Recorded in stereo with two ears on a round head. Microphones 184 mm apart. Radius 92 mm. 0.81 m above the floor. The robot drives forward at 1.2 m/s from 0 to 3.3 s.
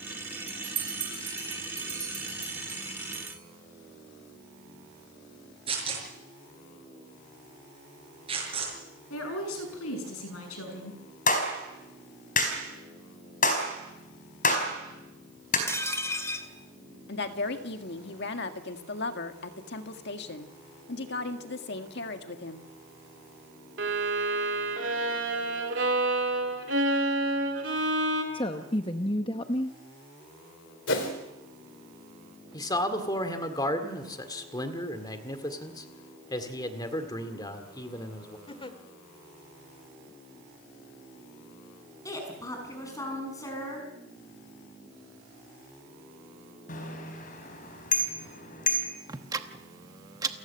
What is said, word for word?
They are always so pleased to see my children. And that very evening he ran up against the lover at the temple station, and he got into the same carriage with him. So, even you doubt me? He saw before him a garden of such splendor and magnificence as he had never dreamed of, even in his wilderness. It's a popular song, sir.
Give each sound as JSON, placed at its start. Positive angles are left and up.
{"t": 0.5, "sound": "a bell", "side_deg": -30, "distance_m": 2.0}
{"t": 5.7, "sound": "tearing paper", "side_deg": -30, "distance_m": 6.5}
{"t": 9.1, "sound": "a woman speaking", "side_deg": 85, "distance_m": 6.5}
{"t": 11.3, "sound": "a clap", "side_deg": 45, "distance_m": 4.5}
{"t": 15.7, "sound": "dishes clattering", "side_deg": 15, "distance_m": 1.8}
{"t": 17.1, "sound": "a woman speaking", "side_deg": 60, "distance_m": 1.7}
{"t": 23.8, "sound": "a violin", "side_deg": -70, "distance_m": 3.0}
{"t": 28.3, "sound": "a woman speaking", "side_deg": 25, "distance_m": 0.9}
{"t": 30.9, "sound": "a whoosh", "side_deg": 65, "distance_m": 3.5}
{"t": 32.5, "sound": "a man speaking", "side_deg": 20, "distance_m": 2.0}
{"t": 38.5, "sound": "a giggle", "side_deg": 30, "distance_m": 1.4}
{"t": 42.0, "sound": "a woman speaking", "side_deg": 15, "distance_m": 6.0}
{"t": 46.7, "sound": "a bicycle bell", "side_deg": 45, "distance_m": 4.0}
{"t": 49.1, "sound": "ticking", "side_deg": -20, "distance_m": 1.0}